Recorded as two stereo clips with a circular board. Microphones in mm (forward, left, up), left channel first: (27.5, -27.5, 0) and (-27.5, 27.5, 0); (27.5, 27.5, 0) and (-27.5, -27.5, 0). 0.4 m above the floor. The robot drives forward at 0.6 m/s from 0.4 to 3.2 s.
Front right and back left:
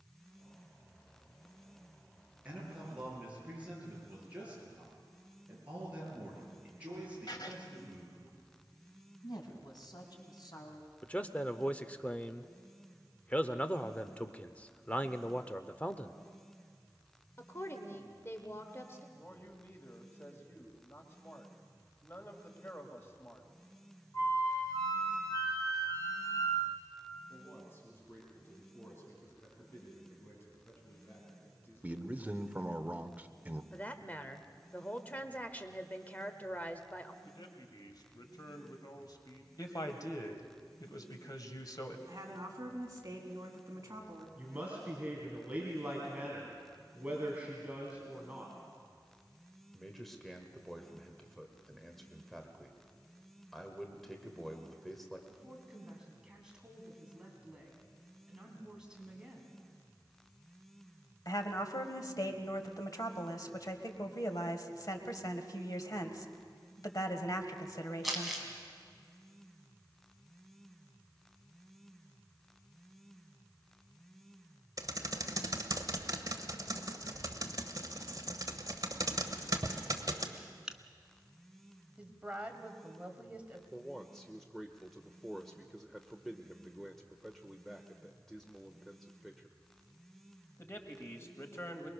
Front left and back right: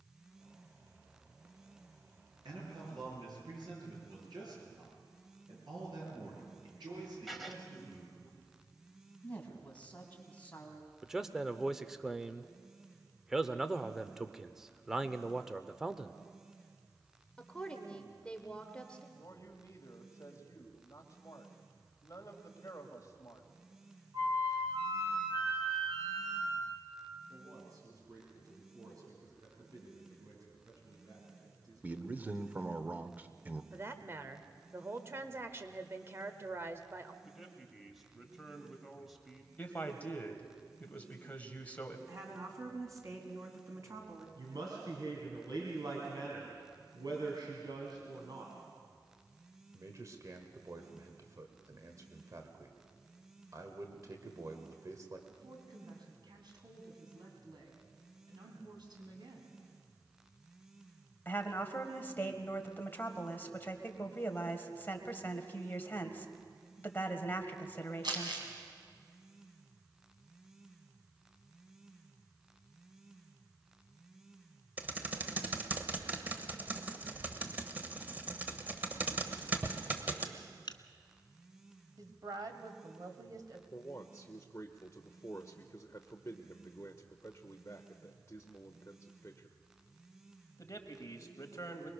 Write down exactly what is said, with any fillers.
Anaphel loved as presenters was justified, and all that morning he joyously tested the improvement. Never was such the sorrow. But just then a voice exclaimed, "Here's another of them tompkins, lying in the water of the fountain." Accordingly, they walked upstairs. Nor you neither, says you, not smart. None of the pair of us smart. For once, he was grateful to be forced because it had forbidden him to go into perpetual battle against his... We had risen from our rocks and... For that matter, the whole transaction had been characterized by... The deputies returned with all speed. If I did, it was because you so... I have an offer of an estate north of the metropolis. You must behave in a ladylike manner, whether she does or not. The major scanned the boy from head to foot and answered emphatically, "I wouldn't take a boy with a face like..." The fourth combatant catched hold of his left leg and unhorsed him again. I have an offer of an estate north of the metropolis, which I think will realize cent for cent a few years hence, but that is an after consideration. His bride was the loveliest of... For once, he was grateful to the forest because it had forbidden him to glance perpetually back at that dismal, intensive picture. The deputies returned with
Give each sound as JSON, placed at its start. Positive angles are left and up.
{"t": 2.5, "sound": "a man speaking", "azimuth_deg": -150, "distance_m": 7.5}
{"t": 7.3, "sound": "writing", "azimuth_deg": -45, "distance_m": 1.5}
{"t": 9.2, "sound": "a woman speaking", "azimuth_deg": -25, "distance_m": 3.5}
{"t": 11.0, "sound": "a man speaking", "azimuth_deg": -65, "distance_m": 0.7}
{"t": 17.4, "sound": "a woman speaking", "azimuth_deg": -20, "distance_m": 1.4}
{"t": 19.1, "sound": "a man speaking", "azimuth_deg": 10, "distance_m": 2.5}
{"t": 24.1, "sound": "a flute", "azimuth_deg": -100, "distance_m": 7.0}
{"t": 27.3, "sound": "a man speaking", "azimuth_deg": -100, "distance_m": 4.0}
{"t": 31.8, "sound": "a man speaking", "azimuth_deg": -175, "distance_m": 0.9}
{"t": 33.7, "sound": "a woman speaking", "azimuth_deg": -100, "distance_m": 1.2}
{"t": 37.2, "sound": "a man speaking", "azimuth_deg": -50, "distance_m": 2.5}
{"t": 39.6, "sound": "a man speaking", "azimuth_deg": -20, "distance_m": 2.0}
{"t": 42.1, "sound": "a woman speaking", "azimuth_deg": 180, "distance_m": 4.0}
{"t": 44.4, "sound": "a woman speaking", "azimuth_deg": -155, "distance_m": 3.0}
{"t": 49.7, "sound": "a man speaking", "azimuth_deg": -130, "distance_m": 1.6}
{"t": 55.3, "sound": "a woman speaking", "azimuth_deg": -145, "distance_m": 3.0}
{"t": 61.2, "sound": "a woman speaking", "azimuth_deg": -15, "distance_m": 1.7}
{"t": 68.0, "sound": "crumpling", "azimuth_deg": -135, "distance_m": 3.5}
{"t": 74.8, "sound": "typing on a keyboard", "azimuth_deg": 165, "distance_m": 1.3}
{"t": 80.4, "sound": "a camera shutter", "azimuth_deg": 55, "distance_m": 1.0}
{"t": 82.0, "sound": "a woman speaking", "azimuth_deg": -155, "distance_m": 1.8}
{"t": 83.7, "sound": "a man speaking", "azimuth_deg": 40, "distance_m": 0.9}
{"t": 90.6, "sound": "a man speaking", "azimuth_deg": 5, "distance_m": 2.0}